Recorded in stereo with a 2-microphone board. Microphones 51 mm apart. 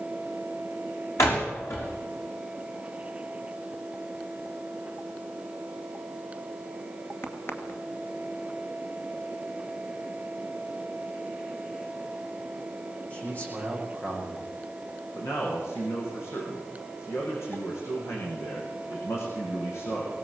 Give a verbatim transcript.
She smiled proudly. But now, to know for certain, if the other two are still hanging there, it must be really so.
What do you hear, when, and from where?
1.2 s a door slam: 65° left (ahead or behind), 6.5 m
7.2 s a crack: 55° left (ahead or behind), 2.5 m
13.1 s a man speaking: 30° left (ahead or behind), 8.5 m
15.2 s a man speaking: 65° left (ahead or behind), 7.5 m